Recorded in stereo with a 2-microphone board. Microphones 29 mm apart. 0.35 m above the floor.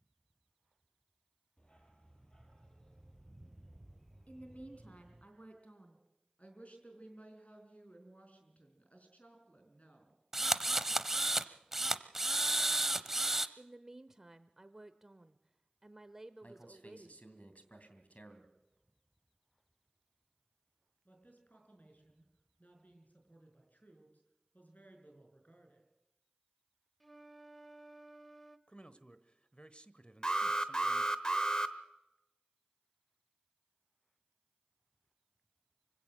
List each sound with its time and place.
1.6 s a dog barking: 45° left (ahead or behind), 4.5 m; by 5.3 s 10° right (ahead or behind), 4.5 m
4.3 s a woman speaking: 50° left (ahead or behind), 3 m
6.4 s a woman speaking: 55° left (ahead or behind), 5 m
10.3 s a drill: 15° right (ahead or behind), 0.8 m
13.6 s a woman speaking: 15° right (ahead or behind), 0.8 m
16.4 s a man speaking: 65° left (ahead or behind), 3 m
21.1 s a man speaking: 75° left (ahead or behind), 5.5 m
27.0 s a flute: 10° left (ahead or behind), 0.7 m
28.7 s a man speaking: 45° left (ahead or behind), 1.1 m
30.2 s an alarm: 30° left (ahead or behind), 1.1 m